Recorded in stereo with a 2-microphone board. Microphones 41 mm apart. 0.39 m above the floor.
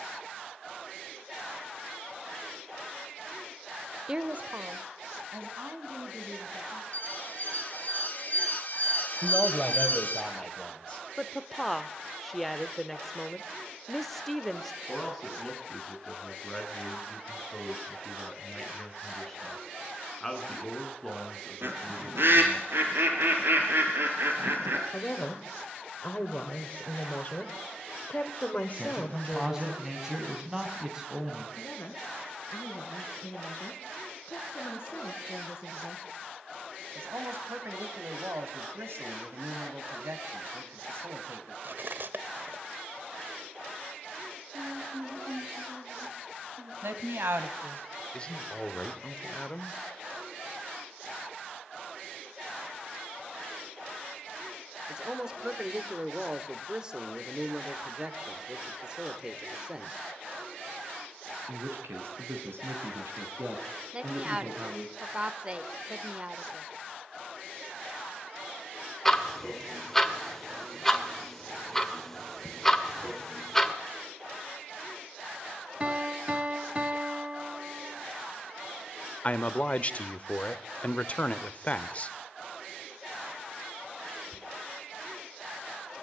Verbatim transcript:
Fearless calm. As I engage with you again. Nor do I know those godlike ones. But, Papa, she added the next moment, Miss Stevens. For us, it looked as if it had gradually decomposed into that nightmare condition. Out of the overflowings of the However, I was, in a measure, kept to myself. Such a composite nature is not its only. However, I was, in a measure, kept to myself during this interval. Its almost perpendicular walls were bristling with innumerable projections which would facilitate the... During the interval... Let me out of this. Isn't it all right, Uncle Adam? Its almost perpendicular walls were bristling with innumerable projections which would facilitate the descent. In which case, the business might be hushed up yet. Let me out of powers... this. For God's sake, let me out of this. I am obliged to you for it, and return it with thanks.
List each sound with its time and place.
4.1 s a woman speaking: 15° right (ahead or behind), 0.8 m; by 6.8 s 65° right (ahead or behind), 4.5 m
6.9 s an alarm: 45° left (ahead or behind), 2.5 m
9.2 s a man speaking: 5° left (ahead or behind), 2 m
11.2 s a woman speaking: 5° left (ahead or behind), 0.8 m
14.9 s a man speaking: 10° left (ahead or behind), 5.5 m
21.6 s a bird: 60° right (ahead or behind), 3.5 m
24.9 s a woman speaking: 35° left (ahead or behind), 1.9 m
28.7 s a man speaking: 15° right (ahead or behind), 3.5 m
31.6 s a woman speaking: 50° left (ahead or behind), 4 m
37.0 s a man speaking: 70° right (ahead or behind), 2.5 m
41.6 s cutlery clinking: 55° right (ahead or behind), 0.8 m
44.5 s a woman speaking: 40° right (ahead or behind), 5 m
46.8 s a woman speaking: 60° right (ahead or behind), 2 m
48.1 s a man speaking: 25° left (ahead or behind), 1.4 m
54.9 s a man speaking: 20° right (ahead or behind), 1.3 m
61.5 s a man speaking: 75° right (ahead or behind), 4 m
63.9 s a woman speaking: 25° right (ahead or behind), 0.9 m
69.0 s ticking: 10° left (ahead or behind), 1.4 m
75.8 s a piano: 30° right (ahead or behind), 0.9 m
79.2 s a man speaking: 35° left (ahead or behind), 0.9 m
84.3 s a squeak: 30° left (ahead or behind), 0.9 m